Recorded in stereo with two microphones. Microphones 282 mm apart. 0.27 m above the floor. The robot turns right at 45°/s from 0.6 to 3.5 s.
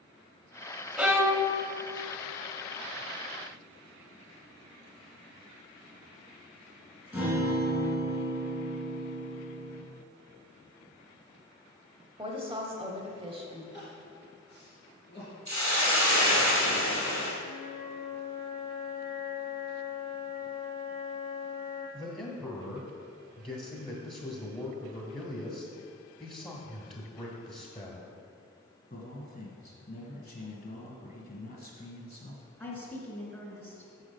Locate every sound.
1.0 s a violin: 5° right (ahead or behind), 0.8 m; by 1.5 s 15° right (ahead or behind), 0.8 m
7.1 s a guitar: 5° right (ahead or behind), 2.5 m
12.2 s a woman speaking: 20° right (ahead or behind), 0.9 m
13.7 s crying: 40° left (ahead or behind), 2.5 m
15.5 s a hiss: 75° right (ahead or behind), 2.5 m
17.4 s a flute: 50° right (ahead or behind), 2.5 m
21.9 s a man speaking: 20° left (ahead or behind), 1.3 m
28.9 s a man speaking: 35° left (ahead or behind), 1.7 m
32.6 s a woman speaking: 5° left (ahead or behind), 1.5 m